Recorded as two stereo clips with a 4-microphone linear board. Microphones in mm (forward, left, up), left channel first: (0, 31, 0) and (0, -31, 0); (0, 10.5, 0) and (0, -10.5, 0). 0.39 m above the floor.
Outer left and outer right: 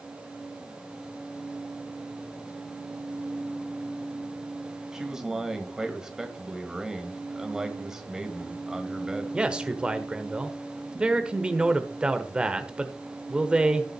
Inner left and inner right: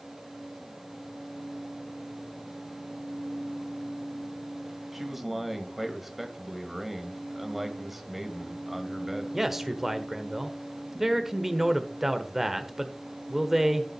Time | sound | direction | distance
4.9 | a man speaking | 10° right (ahead or behind) | 2 m
9.3 | a man speaking | 15° right (ahead or behind) | 1.1 m